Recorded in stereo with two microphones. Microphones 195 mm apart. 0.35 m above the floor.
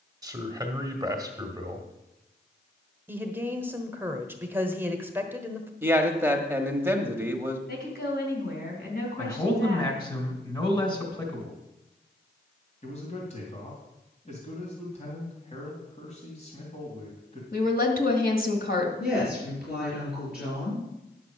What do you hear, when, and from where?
0.2 s a man speaking: 20° right (ahead or behind), 1.8 m
3.1 s a woman speaking: 10° right (ahead or behind), 1.2 m
5.8 s a man speaking: 15° right (ahead or behind), 1.3 m
7.7 s a woman speaking: 55° left (ahead or behind), 3.5 m
9.2 s a man speaking: 25° left (ahead or behind), 2.5 m
12.8 s a man speaking: 40° left (ahead or behind), 2.5 m
17.5 s a woman speaking: 55° left (ahead or behind), 2 m
19.0 s a woman speaking: 60° left (ahead or behind), 5 m